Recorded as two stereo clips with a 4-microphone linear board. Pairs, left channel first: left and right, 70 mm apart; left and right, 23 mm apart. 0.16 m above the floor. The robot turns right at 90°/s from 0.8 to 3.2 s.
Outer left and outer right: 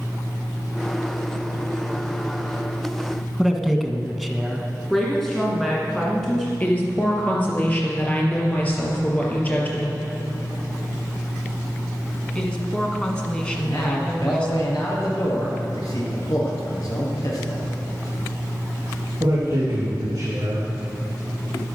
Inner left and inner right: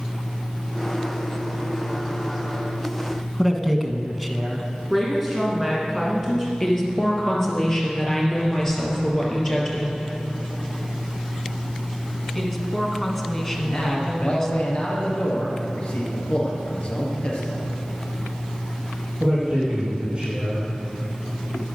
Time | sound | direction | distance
3.4 | a man speaking | centre (ahead or behind) | 1.1 m
4.9 | a woman speaking | 5° left (ahead or behind) | 2.0 m
6.6 | a woman speaking | 20° left (ahead or behind) | 3 m
12.3 | a woman speaking | 15° left (ahead or behind) | 1.7 m
13.7 | a man speaking | 55° left (ahead or behind) | 3.5 m
19.2 | a man speaking | 55° right (ahead or behind) | 5 m